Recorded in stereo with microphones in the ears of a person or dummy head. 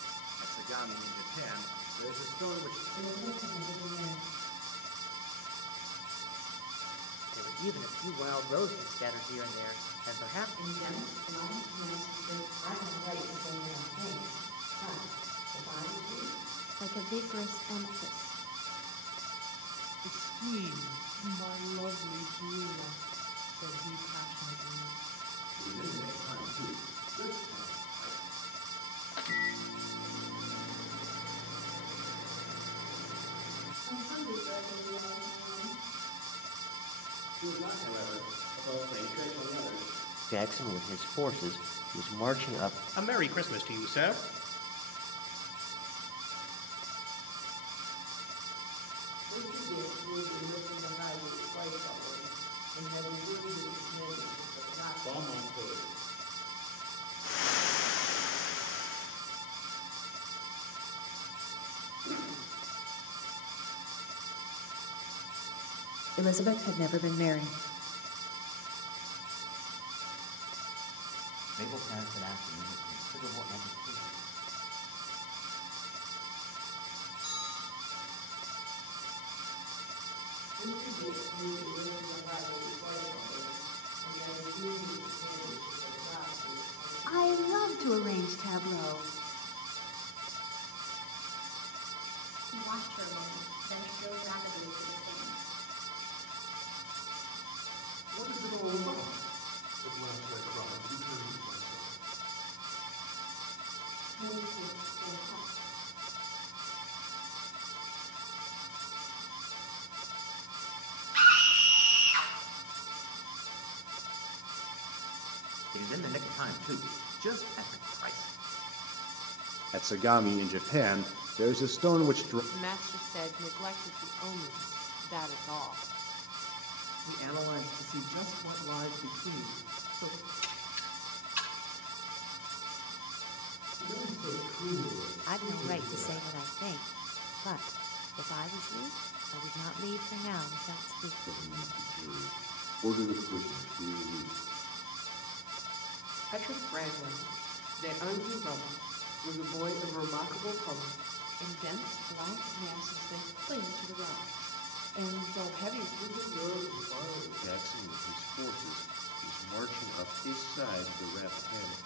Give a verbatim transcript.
Matsugami in Japan, there is a stone which... There were even a few wild roses scattered here and there, and perhaps... In them, one I have a right to say what I think, but if I were you... Like a vaporous amethyst. Esteem, my lovely Julia, said he passionately. See you next time, too. Just hang tight. I'm hungry for a baby all of my own. He was not, however, above playing tricks on the others. Jackson, with his forces, was marching up. A Merry Christmas to you, sir. Mister Dick, who had been lifting the high-gate twice already, and had resumed his companionship with the doctor. Bomb on code. Elizabeth had never been married. Mabel passed an afternoon of considerable agitation. Mister Dick, who had been lifting the high-gate twice already, and had resumed his companionship with the doctor. I love to arrange tableaux. He watched her a moment, then strode rapidly to the stand. What is it all about? At last I cried, returning to myself. Meditate and talk. It is in the nick of time, too, just at the crisis. At Sagami in Japan, there is a stone which... The master said neglected the omens, that is all. We analyze to see just what lies between, so... You're so cool. I've no right to say what I think, but if I was you, I would not leave for now without speaking. Gentlemen of the jury, order the prisoner to be released. Patrick Bradwell, their only brother, was a boy of remarkable promise. In dense black masses they cling to the rocks, and though heavy through the earth and fire. Jackson, with his forces, was marching up his side of the rapid Hammock.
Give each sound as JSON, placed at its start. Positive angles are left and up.
{"t": 0.4, "sound": "a man speaking", "side_deg": -75, "distance_m": 1.6}
{"t": 2.9, "sound": "a woman speaking", "side_deg": -45, "distance_m": 8.0}
{"t": 7.3, "sound": "a man speaking", "side_deg": 70, "distance_m": 1.1}
{"t": 10.6, "sound": "a woman speaking", "side_deg": -70, "distance_m": 6.0}
{"t": 12.6, "sound": "a woman speaking", "side_deg": -20, "distance_m": 7.0}
{"t": 16.8, "sound": "a woman speaking", "side_deg": 15, "distance_m": 1.1}
{"t": 20.0, "sound": "a woman speaking", "side_deg": -50, "distance_m": 1.4}
{"t": 25.6, "sound": "a man speaking", "side_deg": -70, "distance_m": 7.0}
{"t": 29.1, "sound": "a microwave", "side_deg": 60, "distance_m": 1.0}
{"t": 33.9, "sound": "a woman speaking", "side_deg": -45, "distance_m": 8.5}
{"t": 37.4, "sound": "a man speaking", "side_deg": -75, "distance_m": 6.0}
{"t": 40.3, "sound": "a man speaking", "side_deg": 5, "distance_m": 1.0}
{"t": 43.0, "sound": "a man speaking", "side_deg": 50, "distance_m": 1.2}
{"t": 49.3, "sound": "a woman speaking", "side_deg": -75, "distance_m": 4.0}
{"t": 55.0, "sound": "a man speaking", "side_deg": -15, "distance_m": 4.0}
{"t": 57.2, "sound": "frying", "side_deg": 60, "distance_m": 0.5}
{"t": 62.0, "sound": "a cough", "side_deg": -50, "distance_m": 3.5}
{"t": 66.2, "sound": "a woman speaking", "side_deg": 50, "distance_m": 1.0}
{"t": 71.6, "sound": "a man speaking", "side_deg": 10, "distance_m": 2.5}
{"t": 77.2, "sound": "a bell", "side_deg": -5, "distance_m": 8.5}
{"t": 80.6, "sound": "a woman speaking", "side_deg": -50, "distance_m": 8.0}
{"t": 87.1, "sound": "a woman speaking", "side_deg": 85, "distance_m": 1.6}
{"t": 92.5, "sound": "a woman speaking", "side_deg": -70, "distance_m": 3.5}
{"t": 98.1, "sound": "a man speaking", "side_deg": -65, "distance_m": 4.5}
{"t": 104.2, "sound": "a woman speaking", "side_deg": -75, "distance_m": 3.5}
{"t": 111.1, "sound": "a scream", "side_deg": -45, "distance_m": 3.0}
{"t": 115.7, "sound": "a man speaking", "side_deg": -80, "distance_m": 1.4}
{"t": 119.7, "sound": "a man speaking", "side_deg": -20, "distance_m": 0.5}
{"t": 122.5, "sound": "a woman speaking", "side_deg": 10, "distance_m": 1.1}
{"t": 127.0, "sound": "a man speaking", "side_deg": -75, "distance_m": 1.4}
{"t": 130.2, "sound": "a splash", "side_deg": -10, "distance_m": 2.5}
{"t": 133.8, "sound": "a man speaking", "side_deg": 5, "distance_m": 5.0}
{"t": 135.3, "sound": "a woman speaking", "side_deg": 40, "distance_m": 0.7}
{"t": 141.3, "sound": "a man speaking", "side_deg": -20, "distance_m": 2.0}
{"t": 146.3, "sound": "a woman speaking", "side_deg": 5, "distance_m": 2.5}
{"t": 151.4, "sound": "a woman speaking", "side_deg": -35, "distance_m": 1.9}
{"t": 156.0, "sound": "a man speaking", "side_deg": -25, "distance_m": 2.5}
{"t": 157.4, "sound": "a man speaking", "side_deg": 80, "distance_m": 1.8}